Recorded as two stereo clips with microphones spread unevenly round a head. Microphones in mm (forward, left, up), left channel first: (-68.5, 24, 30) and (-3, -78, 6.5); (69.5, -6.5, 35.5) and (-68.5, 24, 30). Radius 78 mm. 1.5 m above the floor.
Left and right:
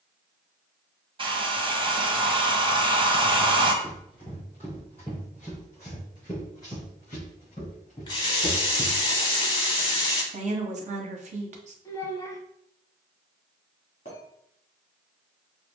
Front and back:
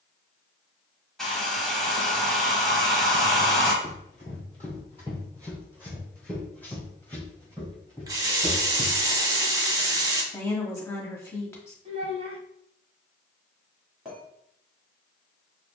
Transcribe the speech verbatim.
Diana was on her feet.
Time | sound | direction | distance
1.2 | a hair dryer | 100° right | 1.1 m
3.8 | running footsteps | 55° left | 1.7 m
8.1 | a running tap | 110° left | 0.7 m
10.3 | a woman speaking | 85° right | 1.1 m
11.8 | a child speaking | 145° left | 0.6 m
14.1 | a clink | 80° left | 2 m